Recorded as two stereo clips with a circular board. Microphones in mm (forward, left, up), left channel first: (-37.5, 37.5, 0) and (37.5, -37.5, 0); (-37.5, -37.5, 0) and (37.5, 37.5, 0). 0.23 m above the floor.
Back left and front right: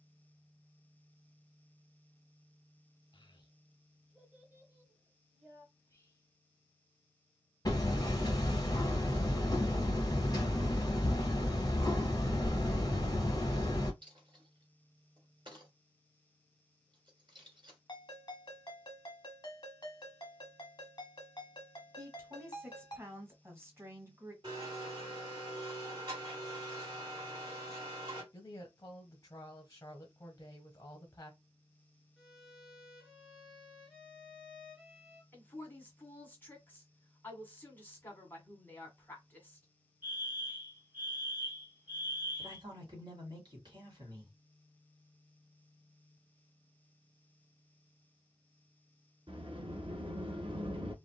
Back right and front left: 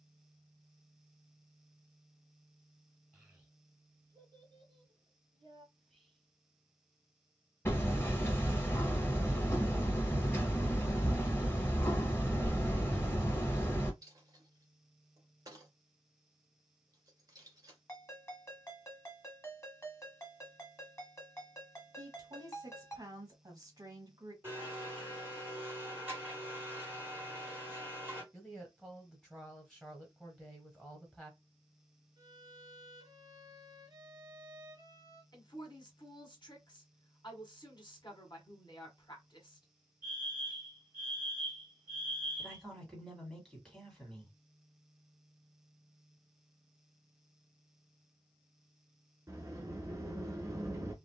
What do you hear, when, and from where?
3.1 s a child speaking: 145° left, 0.8 m; by 5.7 s 10° left, 1.6 m
5.8 s whispering: 145° left, 1.2 m
7.7 s hammering: 170° left, 1.0 m
14.0 s a dropped coin: 5° right, 1.5 m
17.9 s a ringtone: 170° left, 1.4 m
22.0 s a woman speaking: 10° left, 1.4 m
24.4 s a blender: 20° right, 2.0 m
28.3 s a woman speaking: 145° left, 1.0 m
32.2 s a violin: 35° left, 1.6 m
35.3 s a woman speaking: 160° right, 1.6 m
40.0 s a fire alarm: straight ahead, 2 m
42.4 s a man speaking: 55° right, 2.0 m
49.3 s a sliding door: 15° right, 1.0 m